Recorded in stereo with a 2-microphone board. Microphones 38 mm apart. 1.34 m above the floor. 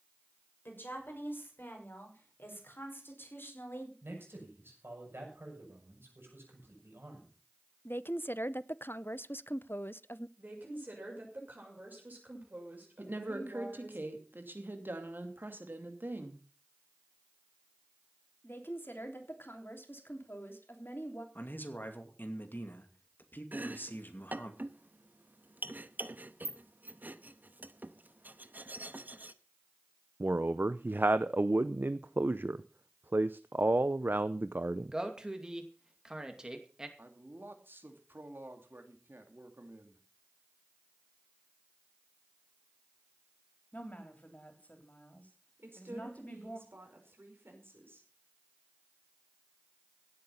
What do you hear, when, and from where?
0.7 s a woman speaking: 65° left (ahead or behind), 6.5 m; by 3.9 s 80° left, 4.5 m
4.0 s a man speaking: 90° right, 7 m
7.8 s a woman speaking: 80° left, 0.6 m
10.4 s a woman speaking: 55° right (ahead or behind), 6 m
13.0 s a woman speaking: 65° right (ahead or behind), 2.5 m
18.4 s a woman speaking: 70° left (ahead or behind), 3 m
21.4 s a man speaking: 60° left (ahead or behind), 2.5 m
23.5 s chopping: 50° right (ahead or behind), 0.8 m
30.2 s a man speaking: 60° right (ahead or behind), 0.5 m
34.9 s a man speaking: 25° right (ahead or behind), 2.5 m
37.0 s a man speaking: 65° right (ahead or behind), 2.5 m
43.7 s a woman speaking: 40° left (ahead or behind), 3.5 m
45.6 s a woman speaking: 80° right, 5 m